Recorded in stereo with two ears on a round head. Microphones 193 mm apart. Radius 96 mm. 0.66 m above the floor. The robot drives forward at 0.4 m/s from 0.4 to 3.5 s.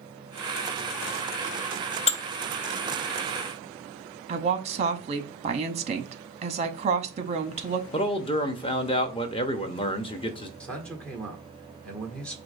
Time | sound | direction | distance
2.1 | dishes clattering | 30° left (ahead or behind) | 0.6 m
4.3 | a woman speaking | 30° right (ahead or behind) | 0.7 m
7.9 | a man speaking | 25° left (ahead or behind) | 0.6 m
10.6 | a man speaking | 5° left (ahead or behind) | 1.4 m